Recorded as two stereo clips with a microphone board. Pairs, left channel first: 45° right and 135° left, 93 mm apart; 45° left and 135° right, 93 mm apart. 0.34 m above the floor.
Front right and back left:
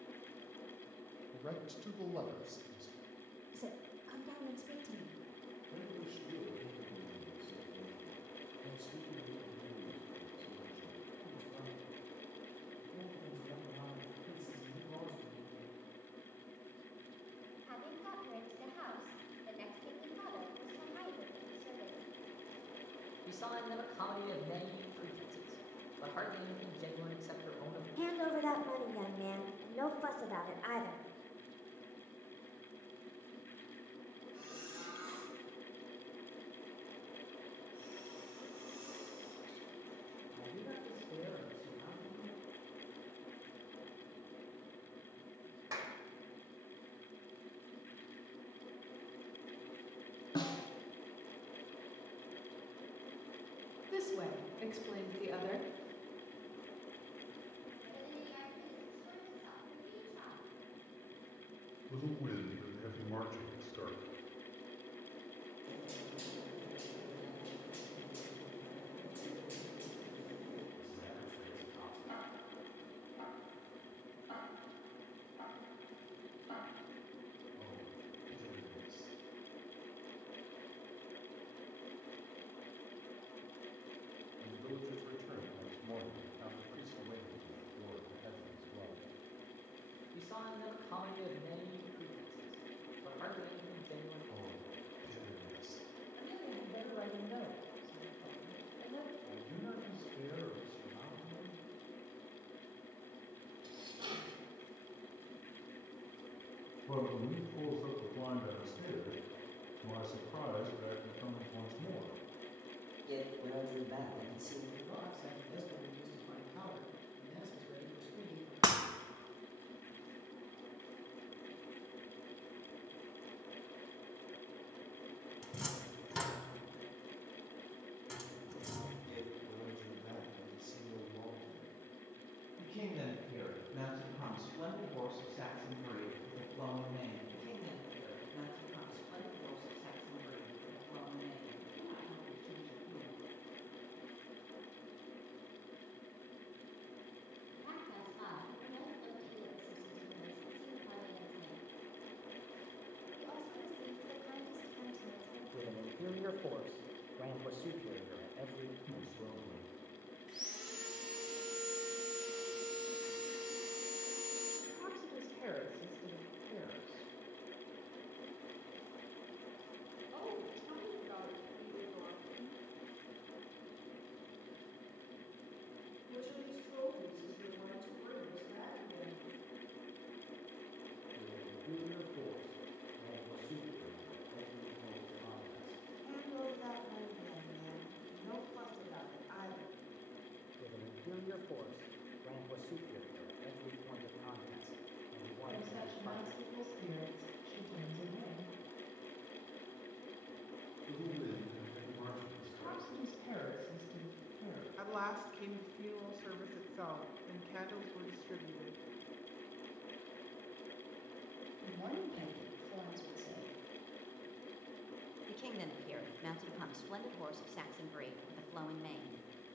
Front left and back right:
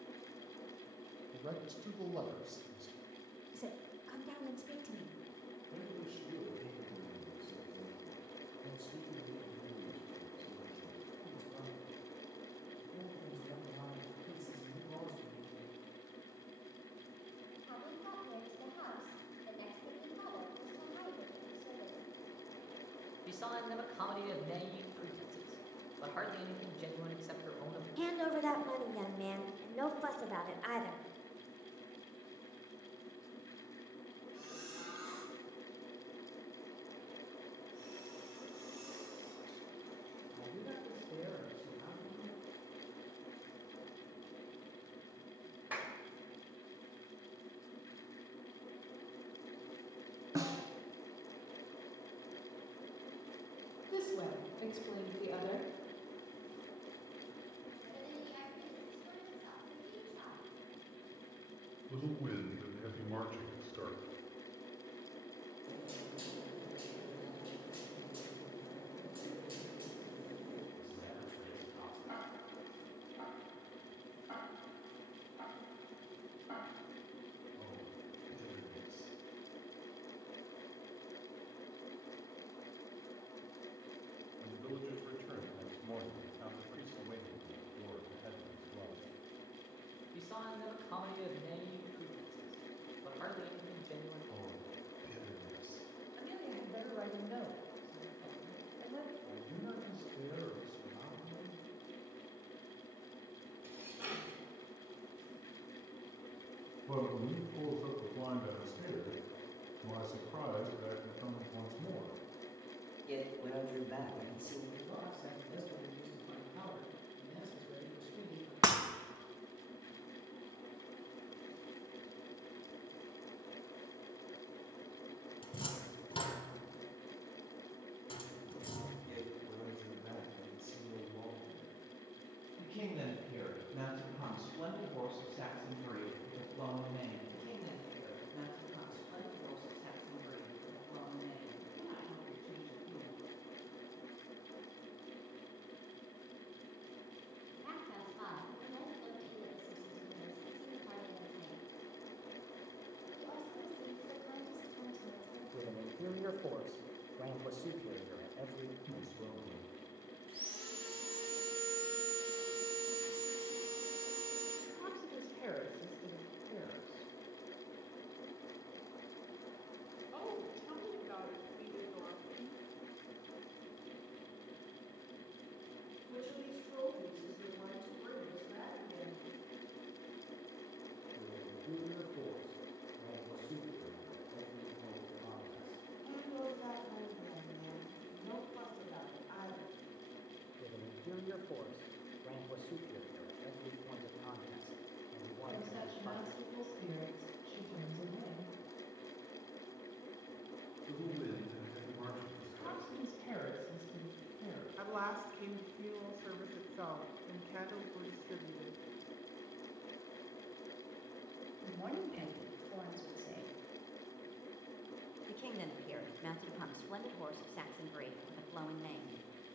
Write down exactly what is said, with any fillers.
Reputable letters, mister. Sit. Come down and speak to me. Colonel Shield handed him the accepted envelope, and soothingly agreed to the terms of his bargain. Then, in one line of criticism, he paused a minute and... Having got here to the house, the next thing we thought of was to hide him from the servants. We saw in them a comedy of naive pretenses, but hardly anything genuine except your own opinion. Hand over that money, young man, and no fuss about it either. I do not despair of surrounding you. This way, explained the other. Was a wind and heavy marching had started. This is amateur, this is awesome. Oh, dinner dates. When the villagers returned the next morning, they found the priest awaiting them at the door of the headman's dwelling. We saw in them a comedy of naive pretenses, but hardly anything genuine. Oh, bitterness. Amelia had better write a note, said her father, and let... I do not despair of surmounting you. But when you closed up the blind downstairs, to my surprise, back returns once more. Yet, when I drew back, I could see... The thought said the husband would use his fine powder, and Vance was ready for speed when... Yet, when I drew back, I could see no wall there. The king then appeared, mounted upon a splendid horse of Saxon breed, with a flowing mane. The king then appeared, mounted upon a splendid horse of Saxon breed, with a flowing mane. I cannot help your change of feeling. At half past five, we might have looked in at the Simpsons' windows and seen the party at its head. We also received the kindest countenance and... With an inferior force, Grant was superior at every... He was struggling. Perhaps it was Harris instead of Harris. Oh, tell me about it, pleaded Dorothy. Which of these trophies is he going to bring us back again? With an inferior force, Grant was superior at every point of contest. Hand over that money, young man, and no fuss about it either. With an inferior force, Grant was superior at every point of contest, and he won. Where such masterful spirits should tend to win. Was a wind and heavy marching had started. Perhaps it was Paris instead of Paris. At last came the funeral service itself, and candles were distributed. Good morning, Peggy, Florence would say. The king then appeared, mounted upon a splendid horse of Saxon breed, with a flowing mane.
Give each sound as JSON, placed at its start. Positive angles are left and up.
{"t": 1.3, "sound": "a man speaking", "azimuth_deg": -110, "distance_m": 1.8}
{"t": 3.5, "sound": "a woman speaking", "azimuth_deg": 150, "distance_m": 1.2}
{"t": 5.7, "sound": "a man speaking", "azimuth_deg": -125, "distance_m": 5.0}
{"t": 11.2, "sound": "a man speaking", "azimuth_deg": -85, "distance_m": 4.5}
{"t": 17.7, "sound": "a woman speaking", "azimuth_deg": 30, "distance_m": 2.0}
{"t": 23.3, "sound": "a man speaking", "azimuth_deg": -55, "distance_m": 1.6}
{"t": 28.0, "sound": "a woman speaking", "azimuth_deg": -45, "distance_m": 1.1}
{"t": 34.3, "sound": "a squeak", "azimuth_deg": -145, "distance_m": 3.5}
{"t": 40.3, "sound": "a man speaking", "azimuth_deg": -85, "distance_m": 1.5}
{"t": 45.7, "sound": "a clap", "azimuth_deg": 165, "distance_m": 1.4}
{"t": 50.4, "sound": "a snare drum", "azimuth_deg": -85, "distance_m": 1.1}
{"t": 53.9, "sound": "a woman speaking", "azimuth_deg": 45, "distance_m": 1.4}
{"t": 57.8, "sound": "a woman speaking", "azimuth_deg": -155, "distance_m": 4.5}
{"t": 61.9, "sound": "a man speaking", "azimuth_deg": -75, "distance_m": 1.6}
{"t": 65.7, "sound": "knocking", "azimuth_deg": -120, "distance_m": 4.5}
{"t": 70.8, "sound": "a man speaking", "azimuth_deg": -105, "distance_m": 5.0}
{"t": 72.1, "sound": "ticking", "azimuth_deg": -80, "distance_m": 3.0}
{"t": 77.6, "sound": "a man speaking", "azimuth_deg": 170, "distance_m": 4.0}
{"t": 84.4, "sound": "a man speaking", "azimuth_deg": 165, "distance_m": 1.5}
{"t": 90.1, "sound": "a man speaking", "azimuth_deg": -40, "distance_m": 1.4}
{"t": 94.3, "sound": "a man speaking", "azimuth_deg": 160, "distance_m": 1.8}
{"t": 96.2, "sound": "a woman speaking", "azimuth_deg": -65, "distance_m": 2.5}
{"t": 99.2, "sound": "a man speaking", "azimuth_deg": -115, "distance_m": 2.0}
{"t": 103.6, "sound": "dishes clattering", "azimuth_deg": 160, "distance_m": 1.2}
{"t": 106.9, "sound": "a man speaking", "azimuth_deg": -85, "distance_m": 2.5}
{"t": 113.1, "sound": "a man speaking", "azimuth_deg": 150, "distance_m": 1.5}
{"t": 114.8, "sound": "a man speaking", "azimuth_deg": -140, "distance_m": 3.5}
{"t": 118.6, "sound": "breaking glass", "azimuth_deg": 180, "distance_m": 1.1}
{"t": 125.4, "sound": "a cupboard door", "azimuth_deg": 40, "distance_m": 1.3}
{"t": 129.1, "sound": "a man speaking", "azimuth_deg": -75, "distance_m": 3.0}
{"t": 132.6, "sound": "a woman speaking", "azimuth_deg": -120, "distance_m": 4.5}
{"t": 137.3, "sound": "a woman speaking", "azimuth_deg": -110, "distance_m": 3.5}
{"t": 141.6, "sound": "a woman speaking", "azimuth_deg": -70, "distance_m": 3.0}
{"t": 147.6, "sound": "a woman speaking", "azimuth_deg": -55, "distance_m": 3.5}
{"t": 153.2, "sound": "a woman speaking", "azimuth_deg": 15, "distance_m": 1.5}
{"t": 155.5, "sound": "a man speaking", "azimuth_deg": -165, "distance_m": 1.1}
{"t": 158.9, "sound": "a man speaking", "azimuth_deg": -115, "distance_m": 1.2}
{"t": 160.3, "sound": "sawing", "azimuth_deg": -140, "distance_m": 1.8}
{"t": 164.7, "sound": "a woman speaking", "azimuth_deg": 5, "distance_m": 0.9}
{"t": 170.1, "sound": "a woman speaking", "azimuth_deg": 140, "distance_m": 1.4}
{"t": 176.1, "sound": "a woman speaking", "azimuth_deg": -60, "distance_m": 4.5}
{"t": 181.2, "sound": "a man speaking", "azimuth_deg": -115, "distance_m": 5.0}
{"t": 186.0, "sound": "a woman speaking", "azimuth_deg": 5, "distance_m": 2.0}
{"t": 190.6, "sound": "a man speaking", "azimuth_deg": -10, "distance_m": 1.0}
{"t": 195.5, "sound": "a woman speaking", "azimuth_deg": 180, "distance_m": 4.5}
{"t": 200.9, "sound": "a man speaking", "azimuth_deg": -75, "distance_m": 4.0}
{"t": 202.5, "sound": "a woman speaking", "azimuth_deg": -15, "distance_m": 2.5}
{"t": 204.8, "sound": "a woman speaking", "azimuth_deg": -155, "distance_m": 0.9}
{"t": 211.6, "sound": "a woman speaking", "azimuth_deg": 155, "distance_m": 1.9}
{"t": 215.3, "sound": "a woman speaking", "azimuth_deg": 20, "distance_m": 0.9}